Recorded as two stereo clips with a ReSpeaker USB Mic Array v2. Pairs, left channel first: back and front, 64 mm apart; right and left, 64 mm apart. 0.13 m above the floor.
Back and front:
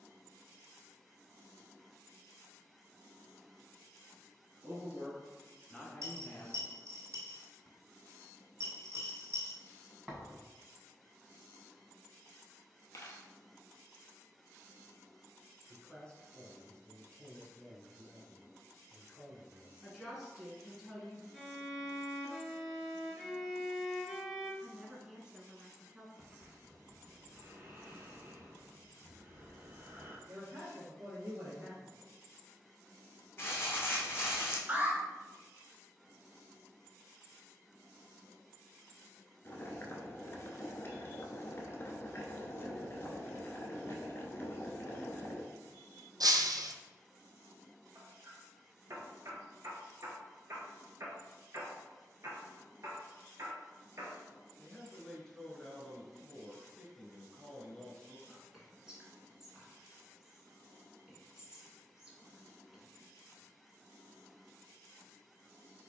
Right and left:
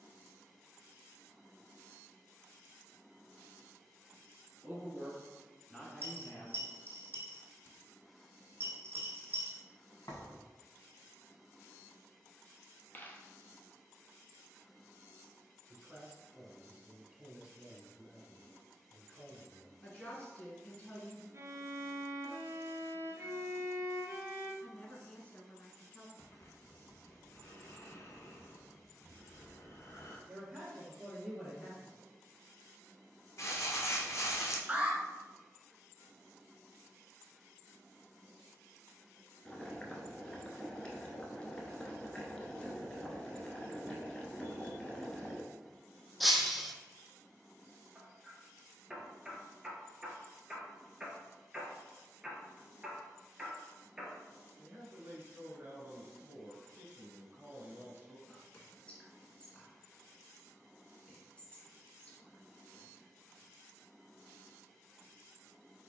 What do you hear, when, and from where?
4.6 s a man speaking: 35° left, 1.5 m; by 7.0 s 150° right, 1.7 m
6.0 s a dropped coin: 40° left, 2 m
10.1 s a thud: 80° right, 1.8 m
12.9 s a dropped coin: 145° right, 0.8 m
15.7 s a man speaking: 130° left, 1.4 m
19.8 s a woman speaking: 90° right, 1.6 m
21.3 s a violin: 90° left, 0.8 m
24.6 s a woman speaking: 60° right, 1.2 m
26.2 s breathing: 55° right, 0.9 m
30.3 s a man speaking: 30° left, 2 m
33.4 s crumpling: 130° right, 1.1 m
34.7 s an alarm: 40° left, 0.9 m
39.5 s boiling: 155° right, 0.9 m
46.2 s breaking glass: straight ahead, 0.5 m
48.0 s hammering: 15° left, 1.2 m
54.6 s a man speaking: 105° left, 1.4 m
58.3 s whispering: 65° right, 1.6 m